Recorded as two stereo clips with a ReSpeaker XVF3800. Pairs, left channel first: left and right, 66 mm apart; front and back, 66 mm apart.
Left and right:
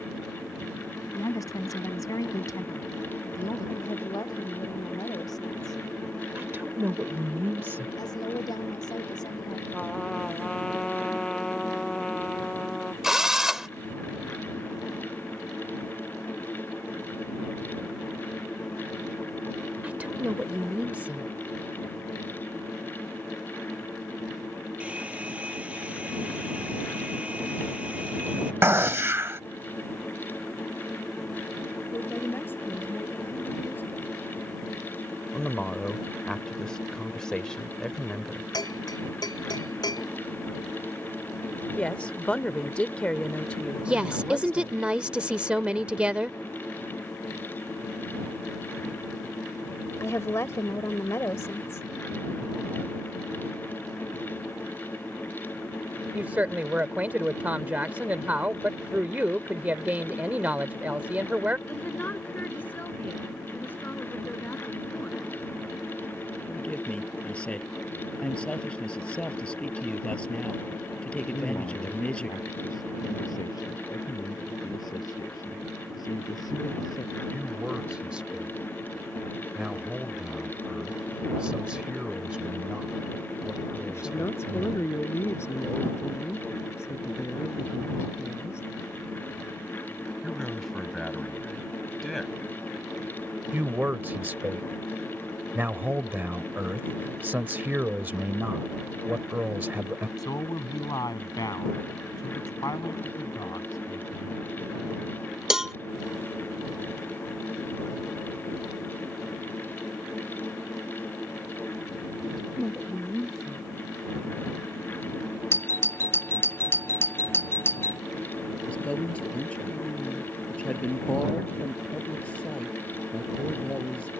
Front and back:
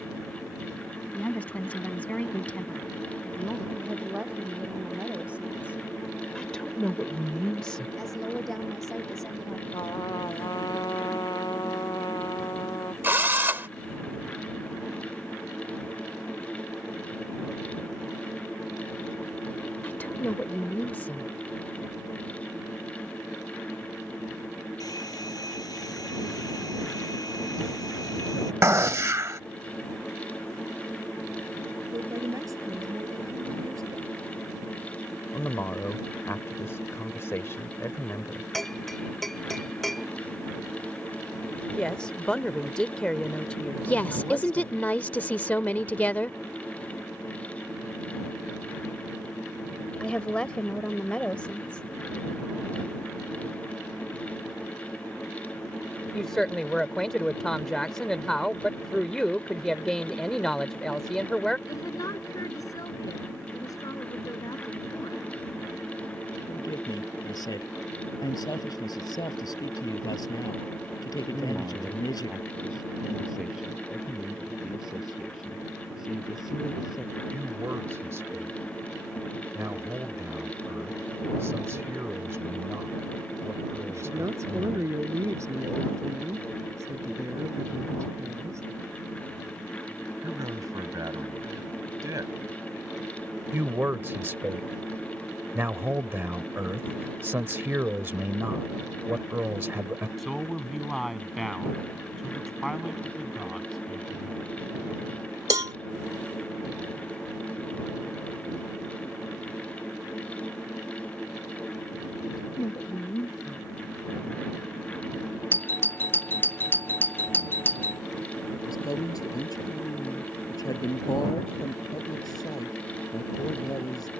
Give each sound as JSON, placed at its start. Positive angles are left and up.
{"t": 1.1, "sound": "a woman speaking", "azimuth_deg": 65}
{"t": 3.8, "sound": "a woman speaking", "azimuth_deg": 110}
{"t": 6.3, "sound": "a woman speaking", "azimuth_deg": -70}
{"t": 8.0, "sound": "a woman speaking", "azimuth_deg": 85}
{"t": 9.7, "sound": "a trumpet", "azimuth_deg": 10}
{"t": 13.0, "sound": "a drill", "azimuth_deg": -165}
{"t": 19.8, "sound": "a woman speaking", "azimuth_deg": -45}
{"t": 24.8, "sound": "a hair dryer", "azimuth_deg": -20}
{"t": 28.6, "sound": "a gunshot", "azimuth_deg": -140}
{"t": 31.9, "sound": "a woman speaking", "azimuth_deg": 150}
{"t": 35.3, "sound": "a man speaking", "azimuth_deg": 15}
{"t": 38.5, "sound": "a bell", "azimuth_deg": 85}
{"t": 41.8, "sound": "a woman speaking", "azimuth_deg": 50}
{"t": 43.9, "sound": "a woman speaking", "azimuth_deg": -35}
{"t": 50.0, "sound": "a woman speaking", "azimuth_deg": 65}
{"t": 56.1, "sound": "a woman speaking", "azimuth_deg": -70}
{"t": 61.7, "sound": "a woman speaking", "azimuth_deg": 30}
{"t": 66.5, "sound": "a man speaking", "azimuth_deg": 15}
{"t": 71.3, "sound": "a man speaking", "azimuth_deg": 95}
{"t": 77.3, "sound": "a man speaking", "azimuth_deg": -160}
{"t": 83.9, "sound": "a woman speaking", "azimuth_deg": 135}
{"t": 90.2, "sound": "a man speaking", "azimuth_deg": 175}
{"t": 93.5, "sound": "a man speaking", "azimuth_deg": -140}
{"t": 100.2, "sound": "a man speaking", "azimuth_deg": 90}
{"t": 105.5, "sound": "a cowbell", "azimuth_deg": -170}
{"t": 112.2, "sound": "a woman speaking", "azimuth_deg": 0}
{"t": 115.5, "sound": "a doorbell", "azimuth_deg": 50}
{"t": 118.7, "sound": "a woman speaking", "azimuth_deg": 20}